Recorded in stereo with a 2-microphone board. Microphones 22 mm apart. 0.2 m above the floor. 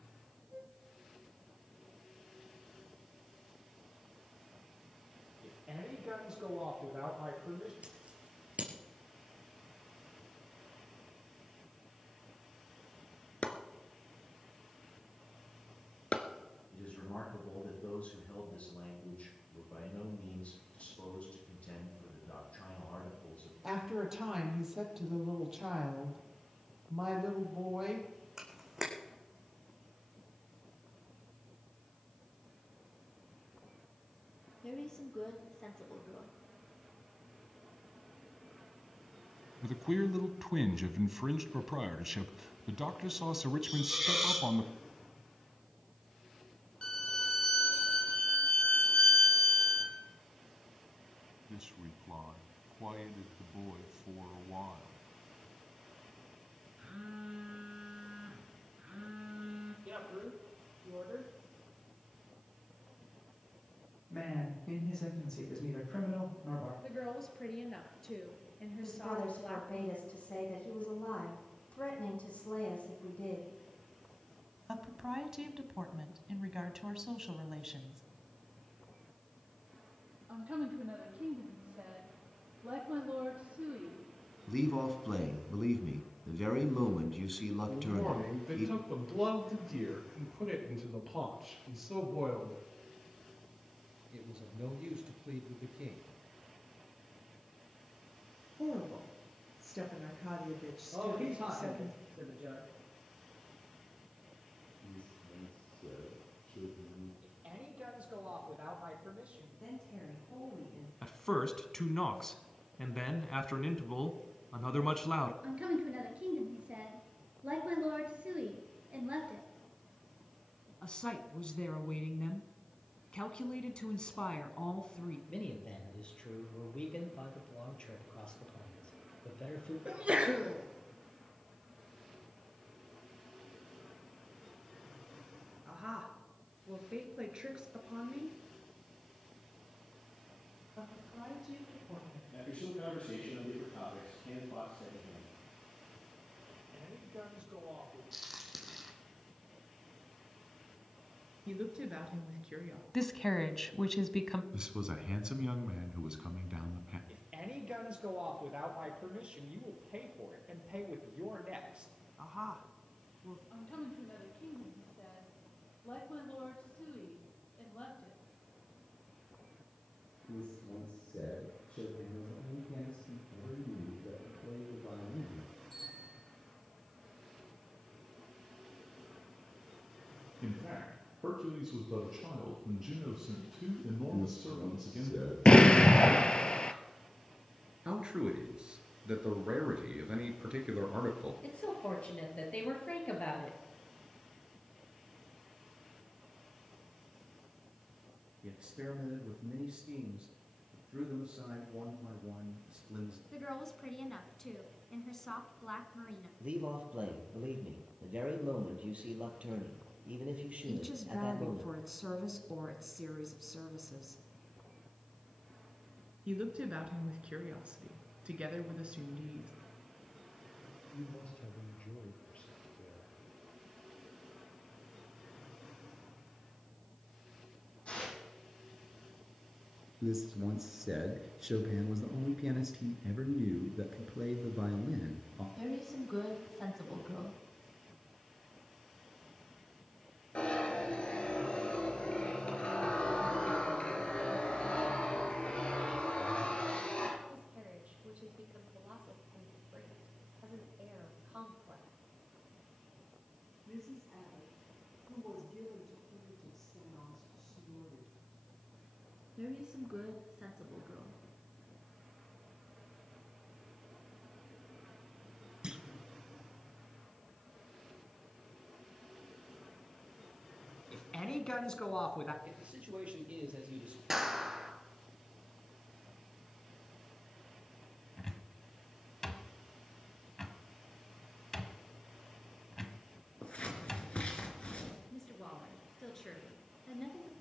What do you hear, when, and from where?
0.5 s a flute: 40° right (ahead or behind), 3.5 m
5.4 s a man speaking: 25° right (ahead or behind), 6 m
7.8 s scissors: 75° right (ahead or behind), 3.5 m
13.4 s chopping: 55° left (ahead or behind), 1.7 m
16.7 s a man speaking: 70° left (ahead or behind), 7 m
23.6 s a woman speaking: 25° right (ahead or behind), 5.5 m
28.4 s a camera shutter: 25° right (ahead or behind), 3.5 m
34.6 s a woman speaking: 30° left (ahead or behind), 5 m
39.6 s a man speaking: 15° right (ahead or behind), 1.1 m
43.6 s a hiss: 10° right (ahead or behind), 3.5 m
46.8 s a violin: 50° left (ahead or behind), 2 m
51.5 s a man speaking: 25° right (ahead or behind), 1.1 m
56.8 s a phone buzzing: 45° right (ahead or behind), 2.5 m
59.9 s a woman speaking: 60° right (ahead or behind), 6 m
64.1 s a man speaking: 35° left (ahead or behind), 9 m
66.8 s a woman speaking: 15° left (ahead or behind), 3.5 m
68.8 s a woman speaking: 80° left, 8 m
74.7 s a woman speaking: 20° right (ahead or behind), 1.7 m
80.3 s a woman speaking: 80° right, 7 m
84.5 s a man speaking: 5° left (ahead or behind), 1.7 m
87.7 s a man speaking: 10° right (ahead or behind), 4.5 m
94.1 s a man speaking: 45° right (ahead or behind), 3.5 m
98.6 s a woman speaking: centre (ahead or behind), 3.5 m
100.9 s a man speaking: 70° right (ahead or behind), 4.5 m
104.8 s a man speaking: 75° left (ahead or behind), 5 m
107.2 s a man speaking: 75° right (ahead or behind), 6.5 m
109.6 s a woman speaking: 30° left (ahead or behind), 9 m
111.0 s a man speaking: 15° left (ahead or behind), 1.4 m
115.4 s a woman speaking: 70° right (ahead or behind), 3.5 m
120.8 s a woman speaking: 45° left (ahead or behind), 1.9 m
125.3 s a man speaking: 50° left (ahead or behind), 4 m
129.8 s a sneeze: 65° right (ahead or behind), 3.5 m
135.7 s a woman speaking: 30° right (ahead or behind), 3.5 m
140.8 s a woman speaking: centre (ahead or behind), 7 m
142.3 s a man speaking: 50° left (ahead or behind), 8.5 m
146.5 s a man speaking: 60° right (ahead or behind), 5.5 m
148.1 s a crack: 10° right (ahead or behind), 3 m
151.5 s a woman speaking: 35° right (ahead or behind), 3 m
152.9 s a woman speaking: 15° left (ahead or behind), 1.0 m
154.5 s a man speaking: 35° right (ahead or behind), 1.8 m
157.1 s a man speaking: 50° right (ahead or behind), 4 m
162.2 s a woman speaking: 15° right (ahead or behind), 1.2 m
163.5 s a woman speaking: 70° left (ahead or behind), 6 m
170.3 s a man speaking: 65° left (ahead or behind), 6 m
175.7 s a bicycle bell: 25° left (ahead or behind), 9 m
180.4 s a man speaking: 15° right (ahead or behind), 4 m
184.1 s a man speaking: 20° left (ahead or behind), 4 m
185.4 s an explosion: 50° left (ahead or behind), 1.2 m
187.8 s a man speaking: 40° right (ahead or behind), 3 m
191.4 s a woman speaking: 70° left (ahead or behind), 4.5 m
198.4 s a man speaking: 55° right (ahead or behind), 3 m
203.3 s a woman speaking: 20° left (ahead or behind), 1.8 m
206.4 s a man speaking: 70° right (ahead or behind), 4 m
210.7 s a woman speaking: 10° right (ahead or behind), 2.5 m
216.3 s a woman speaking: 55° right (ahead or behind), 2.5 m
220.9 s a man speaking: 65° left (ahead or behind), 3.5 m
227.8 s tearing paper: 60° left (ahead or behind), 9.5 m
230.0 s a man speaking: 20° right (ahead or behind), 3 m
235.6 s a woman speaking: 5° left (ahead or behind), 7 m
240.3 s a zipper: 60° left (ahead or behind), 3.5 m
247.3 s a woman speaking: 70° right (ahead or behind), 8 m
253.7 s a woman speaking: 15° left (ahead or behind), 5 m
259.4 s a woman speaking: 30° right (ahead or behind), 1.9 m
265.6 s a clunk: 35° right (ahead or behind), 1.2 m
270.9 s a man speaking: 35° left (ahead or behind), 2 m
272.4 s a man speaking: 70° right (ahead or behind), 4 m
274.1 s a clap: 10° right (ahead or behind), 2.5 m
278.2 s a cupboard door: 20° left (ahead or behind), 1.5 m
283.4 s scissors: 65° left (ahead or behind), 3.5 m
285.1 s a woman speaking: 25° left (ahead or behind), 3.5 m